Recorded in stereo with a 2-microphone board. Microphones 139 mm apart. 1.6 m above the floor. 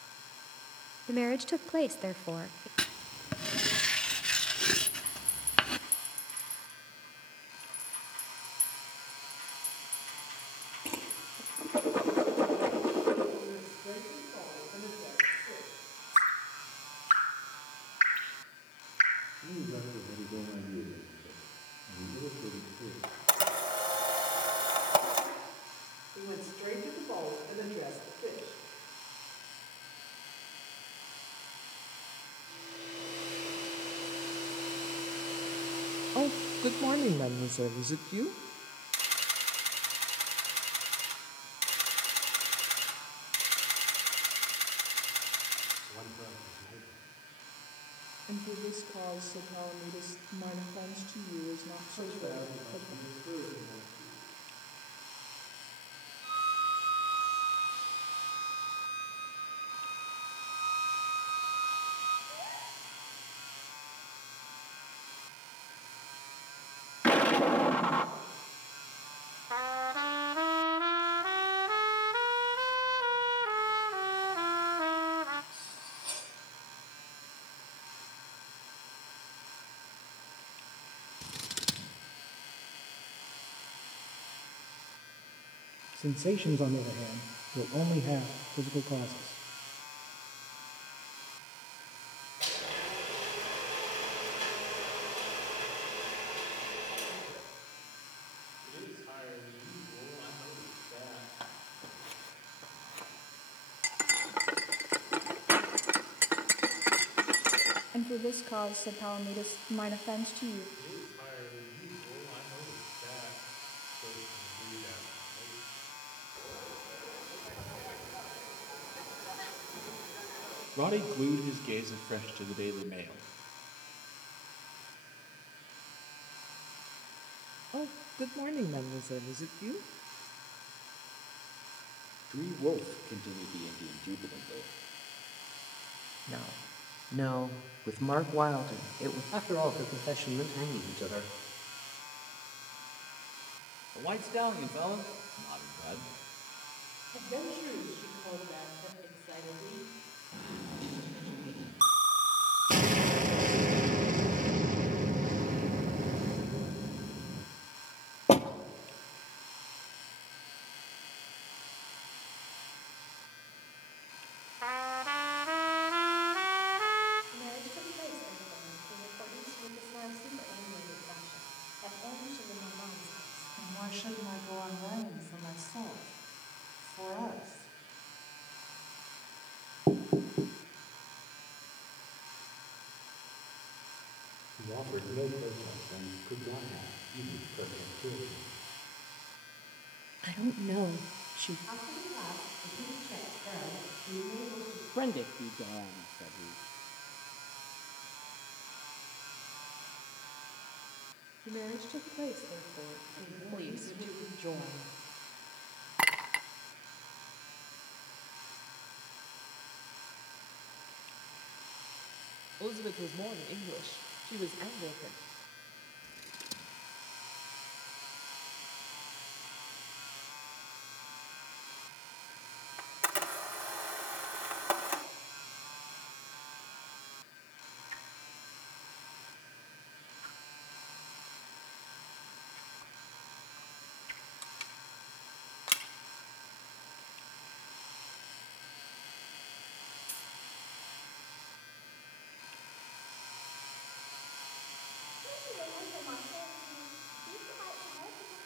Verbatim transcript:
The marriage took place, therefore. He went straight to the bowl and addressed the fish. Oh, good morning, mademoiselle. Is it you? And for this cause, said Palamedes, mine offense to you is not so bad. Sensations, on the other hand, will only have physical causes. It is higher than usual. I noticed that. And for this cause, said Palamedes, mine offense to you. Roddy glued his gaze afresh to the Daily Mail. Oh, good morning, mademoiselle. Is it you? Three Wolf, continued the Indian jubilantly. No. No, with Mark Wilder. It was, after all, the confession meant hanging each other. A white stallion, fellas. Nodded Bud. Adventures, she called back excitedly. Why shouldn't I go on writing for myself? For us? He offered no protest and could not have even protest. I don't know. She... After the class, the teacher checked Fred, who was able to... Brenda, you damn, said he. The marriage took place, therefore, and please do join. Elizabeth was more than English. She was Anglican.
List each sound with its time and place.
1.1 s a woman speaking: centre (ahead or behind), 0.5 m
2.8 s writing: 5° left (ahead or behind), 0.5 m
4.8 s a rattle: 70° right (ahead or behind), 4 m
10.8 s a whoosh: 15° right (ahead or behind), 2.5 m
13.4 s a woman speaking: 45° right (ahead or behind), 8 m
15.2 s dripping: 60° right (ahead or behind), 1.5 m
19.4 s a man speaking: 60° right (ahead or behind), 3.5 m
23.0 s a camera shutter: 40° right (ahead or behind), 3 m
26.1 s a woman speaking: 60° right (ahead or behind), 6 m
32.5 s a hair dryer: 65° right (ahead or behind), 10 m
36.1 s a woman speaking: 40° right (ahead or behind), 0.8 m
38.9 s a camera shutter: 50° right (ahead or behind), 3 m
45.9 s a man speaking: 15° right (ahead or behind), 5.5 m
48.3 s a woman speaking: 70° right (ahead or behind), 3 m
51.9 s a man speaking: 55° right (ahead or behind), 4 m
56.2 s a violin: 40° right (ahead or behind), 2.5 m
62.3 s a gasp: 75° right (ahead or behind), 7 m
67.0 s an explosion: 10° left (ahead or behind), 1.3 m
69.5 s a trumpet: 30° right (ahead or behind), 0.5 m
75.5 s cutlery clinking: 35° right (ahead or behind), 8 m
81.2 s scissors: centre (ahead or behind), 1.5 m
86.0 s a man speaking: 65° right (ahead or behind), 1.0 m
92.4 s a blender: 60° right (ahead or behind), 10 m
98.6 s a man speaking: 35° right (ahead or behind), 6.5 m
101.4 s scissors: 45° right (ahead or behind), 3 m
103.8 s cutlery clinking: 15° right (ahead or behind), 0.7 m
107.9 s a woman speaking: 10° left (ahead or behind), 1.5 m
110.8 s a man speaking: 15° right (ahead or behind), 6.5 m
116.3 s frying: 10° right (ahead or behind), 4.5 m
120.8 s a man speaking: 65° right (ahead or behind), 1.8 m
127.7 s a woman speaking: 70° right (ahead or behind), 0.6 m
132.3 s a man speaking: 35° right (ahead or behind), 1.8 m
136.3 s a woman speaking: centre (ahead or behind), 1.4 m
139.3 s a man speaking: 25° right (ahead or behind), 2 m
143.9 s a man speaking: 80° right, 2.5 m
147.1 s a woman speaking: 85° right, 6 m
150.3 s a zipper: 45° right (ahead or behind), 3 m
151.8 s an explosion: 70° right (ahead or behind), 1.3 m
158.3 s a door slam: 50° left (ahead or behind), 0.8 m
164.6 s a trumpet: 15° right (ahead or behind), 0.5 m
167.3 s a woman speaking: 20° right (ahead or behind), 6.5 m
173.6 s a woman speaking: centre (ahead or behind), 4.5 m
179.9 s knocking: 50° right (ahead or behind), 0.5 m
184.6 s a man speaking: 85° right, 5 m
190.2 s a woman speaking: 75° right (ahead or behind), 0.9 m
191.7 s a woman speaking: 5° right (ahead or behind), 5.5 m
194.9 s a man speaking: 30° left (ahead or behind), 0.8 m
201.4 s a woman speaking: 30° right (ahead or behind), 3 m
203.2 s a woman speaking: 85° right, 3 m
206.0 s a clink: 10° right (ahead or behind), 0.6 m
212.6 s a woman speaking: 30° right (ahead or behind), 1.4 m
216.0 s scissors: 25° right (ahead or behind), 1.7 m
222.8 s a camera shutter: 15° right (ahead or behind), 1.5 m
227.9 s a whoosh: 55° right (ahead or behind), 2.5 m
234.4 s crushing: 40° left (ahead or behind), 1.2 m
240.1 s a dropped coin: 15° left (ahead or behind), 1.8 m
245.2 s a woman speaking: 35° right (ahead or behind), 6 m